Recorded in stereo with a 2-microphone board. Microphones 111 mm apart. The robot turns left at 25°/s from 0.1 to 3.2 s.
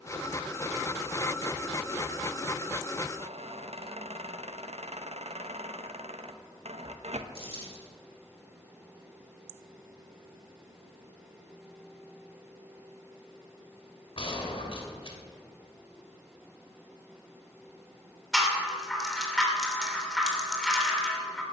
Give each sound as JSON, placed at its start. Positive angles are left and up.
{"t": 3.2, "sound": "a squeak", "side_deg": -60, "distance_m": 0.9}
{"t": 7.3, "sound": "a dropped coin", "side_deg": -55, "distance_m": 5.0}
{"t": 14.2, "sound": "a gunshot", "side_deg": 50, "distance_m": 2.0}
{"t": 18.3, "sound": "a rattle", "side_deg": 5, "distance_m": 3.0}